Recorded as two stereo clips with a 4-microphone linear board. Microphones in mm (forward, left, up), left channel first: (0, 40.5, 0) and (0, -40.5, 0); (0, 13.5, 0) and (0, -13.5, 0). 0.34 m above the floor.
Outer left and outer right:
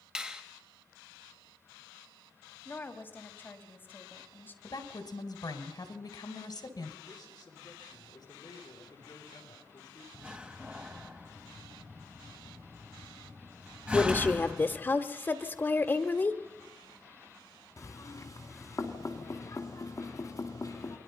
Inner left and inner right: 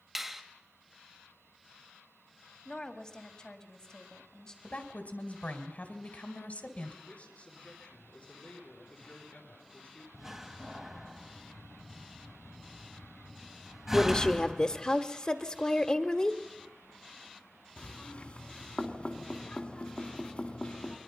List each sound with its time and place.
0.1 s a finger snap: 10° right (ahead or behind), 1.2 m
2.6 s a woman speaking: 25° left (ahead or behind), 2 m
4.6 s a woman speaking: 60° left (ahead or behind), 2 m
7.1 s a man speaking: 55° left (ahead or behind), 6 m
10.1 s a door slam: 15° right (ahead or behind), 1.7 m
13.9 s a woman speaking: 25° left (ahead or behind), 0.9 m
17.8 s knocking: 45° left (ahead or behind), 2 m